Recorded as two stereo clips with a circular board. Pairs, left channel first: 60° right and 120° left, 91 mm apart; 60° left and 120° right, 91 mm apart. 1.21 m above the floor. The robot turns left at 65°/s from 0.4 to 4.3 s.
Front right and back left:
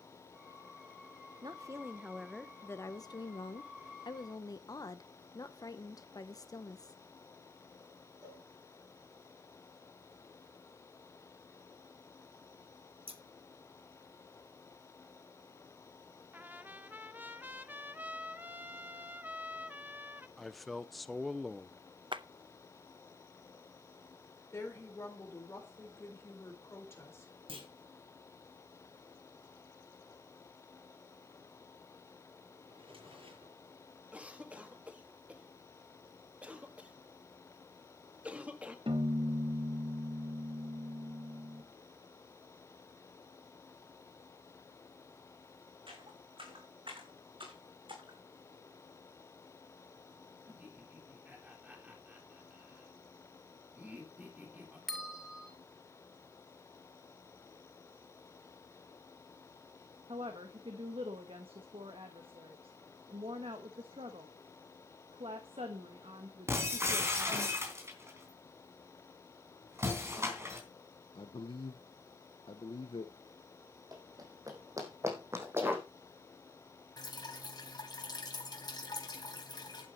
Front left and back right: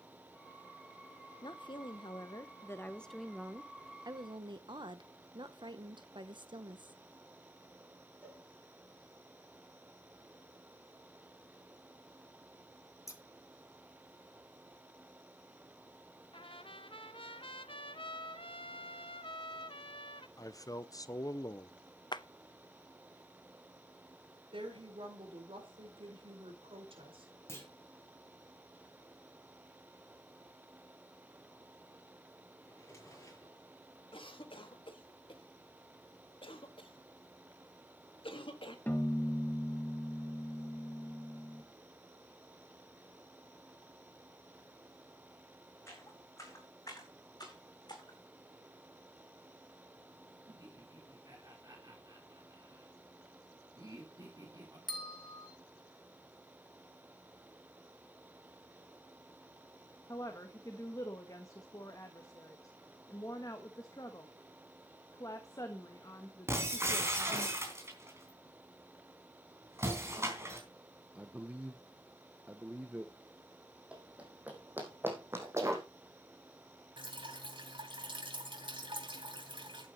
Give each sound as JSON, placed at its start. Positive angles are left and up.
{"t": 1.4, "sound": "a woman speaking", "azimuth_deg": 85, "distance_m": 1.2}
{"t": 8.2, "sound": "a cowbell", "azimuth_deg": 170, "distance_m": 8.0}
{"t": 13.1, "sound": "scissors", "azimuth_deg": 115, "distance_m": 1.6}
{"t": 16.3, "sound": "a trumpet", "azimuth_deg": 50, "distance_m": 0.9}
{"t": 20.4, "sound": "a man speaking", "azimuth_deg": 30, "distance_m": 0.7}
{"t": 22.1, "sound": "a clap", "azimuth_deg": 95, "distance_m": 0.6}
{"t": 24.5, "sound": "a woman speaking", "azimuth_deg": -120, "distance_m": 4.5}
{"t": 27.5, "sound": "a clunk", "azimuth_deg": 120, "distance_m": 4.5}
{"t": 32.7, "sound": "a drawer", "azimuth_deg": 120, "distance_m": 6.5}
{"t": 34.1, "sound": "a cough", "azimuth_deg": 45, "distance_m": 1.8}
{"t": 38.9, "sound": "a piano", "azimuth_deg": 130, "distance_m": 1.6}
{"t": 45.9, "sound": "footsteps", "azimuth_deg": 120, "distance_m": 4.5}
{"t": 50.5, "sound": "laughter", "azimuth_deg": -165, "distance_m": 4.0}
{"t": 54.9, "sound": "a bell", "azimuth_deg": 30, "distance_m": 2.0}
{"t": 60.1, "sound": "a woman speaking", "azimuth_deg": 110, "distance_m": 1.3}
{"t": 66.5, "sound": "breaking glass", "azimuth_deg": 180, "distance_m": 3.5}
{"t": 71.2, "sound": "a man speaking", "azimuth_deg": -45, "distance_m": 0.8}
{"t": 73.9, "sound": "running footsteps", "azimuth_deg": 165, "distance_m": 3.5}
{"t": 77.0, "sound": "dripping", "azimuth_deg": -100, "distance_m": 3.0}